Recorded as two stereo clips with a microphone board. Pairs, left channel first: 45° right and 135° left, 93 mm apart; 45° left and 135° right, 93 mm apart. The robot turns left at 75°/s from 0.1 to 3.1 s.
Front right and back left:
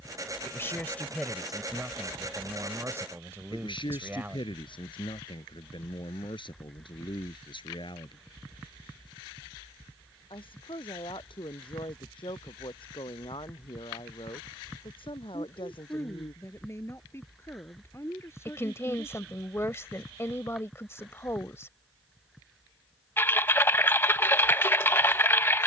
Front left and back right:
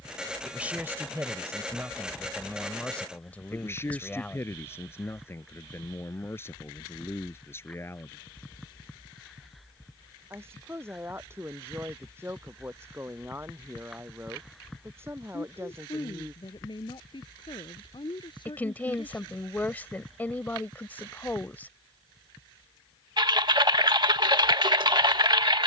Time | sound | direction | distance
0.4 | a man speaking | 60° right | ?
3.5 | a man speaking | 20° right | ?
10.3 | a woman speaking | 70° right | ?
15.3 | a woman speaking | 15° left | ?
18.4 | a woman speaking | 10° right | ?
23.2 | typing on a keyboard | 110° right | ?